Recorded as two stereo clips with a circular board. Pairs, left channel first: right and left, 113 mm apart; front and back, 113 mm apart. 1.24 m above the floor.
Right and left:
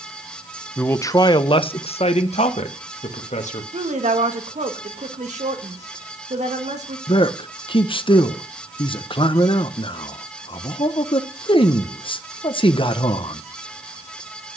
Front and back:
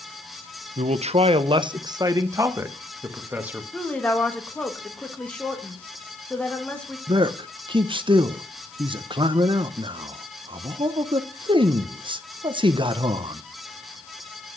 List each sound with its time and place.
0.8 s a man speaking: 165° right, 0.6 m; by 3.6 s 100° right, 1.7 m
3.7 s a woman speaking: 80° left, 1.8 m
7.1 s a man speaking: 135° right, 0.6 m